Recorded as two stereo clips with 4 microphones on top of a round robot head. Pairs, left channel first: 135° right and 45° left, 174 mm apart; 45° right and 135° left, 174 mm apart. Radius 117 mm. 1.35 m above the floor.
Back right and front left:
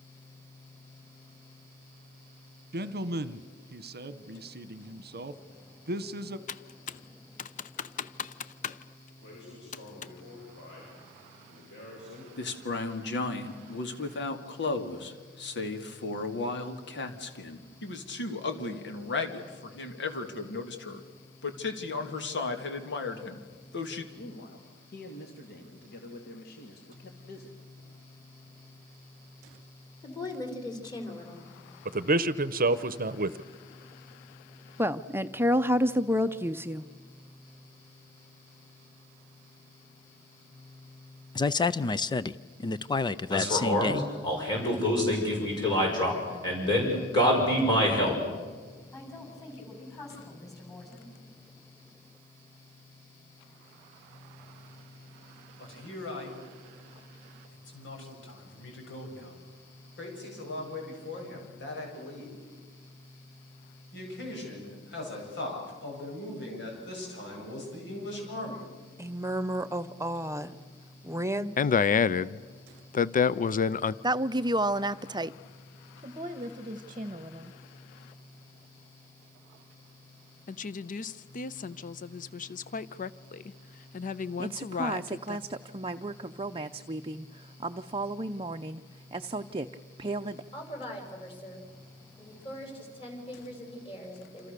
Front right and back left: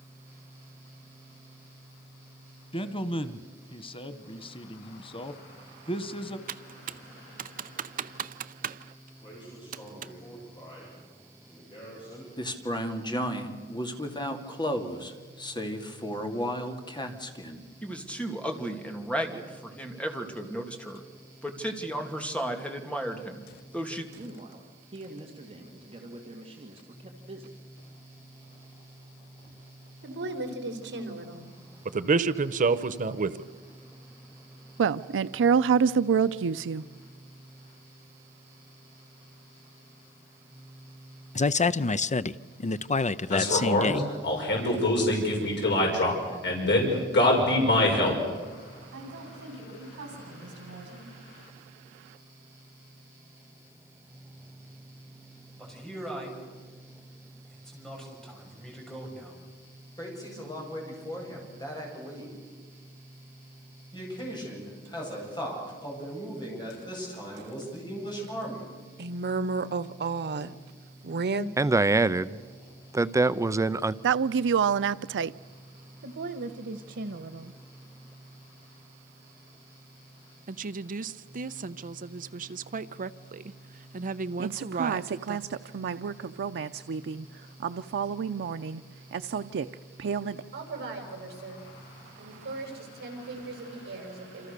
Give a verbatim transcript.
Gentlemen, he said, reseating himself, this is a... This brown giant was without clothes, save for a wild cat skin. He was too ugly and ragged for him ever to have noticed her, but Titty on her side had admired him, though she... Meanwhile, he and Mister Damon, together with their machinist, were kept busy. The boy lifted his chin a little. But the bishop himself was not with them. Well, Aunt Carol, how does the world use you? As I sat in my study, in the twilight of that same day, I'll handle those they give me till I drop, and then God be my help. I don't think it would be possible, Mister Morton. But here I... It's not the time for me to go now. Great sees a long way before him, that I believe. The occasion, as I thought, of removing at this time was the English army. A murmur of awe ran... And I added that that was an... Un that will give you all an appetite. The boy lifted his chin a little. And she deduced the essentials of his wishes quite correctly, and having once arrived... I glanced up from my work of romance weaving on the following morning and saw Dick, pale and... I'll provide for her, sir. He flourished his ten fingers in the air as if they were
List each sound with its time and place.
2.7 s a man speaking: 15° left, 1.2 m
6.5 s typing on a keyboard: straight behind, 0.7 m
9.1 s a man speaking: 110° right, 8.5 m
12.4 s a man speaking: 110° right, 2.5 m
17.8 s a man speaking: 130° right, 2.5 m
24.1 s a man speaking: 165° right, 2.5 m
30.0 s a woman speaking: 160° left, 4 m
31.9 s a man speaking: 85° left, 0.7 m
34.8 s a woman speaking: 125° left, 0.5 m
41.4 s a man speaking: 75° right, 0.6 m
43.3 s a man speaking: 65° right, 6.5 m
48.9 s a woman speaking: 155° left, 8 m
55.6 s a man speaking: 130° right, 6.5 m
60.0 s a woman speaking: 115° right, 8 m
63.9 s a man speaking: 110° right, 8.5 m
69.0 s a woman speaking: 120° left, 1.0 m
71.6 s a man speaking: 155° right, 0.7 m
74.0 s a woman speaking: 115° left, 0.5 m
76.0 s a woman speaking: 110° left, 1.0 m
80.5 s a woman speaking: straight behind, 0.7 m
84.4 s a woman speaking: 105° left, 0.6 m
90.5 s a woman speaking: 165° left, 7.5 m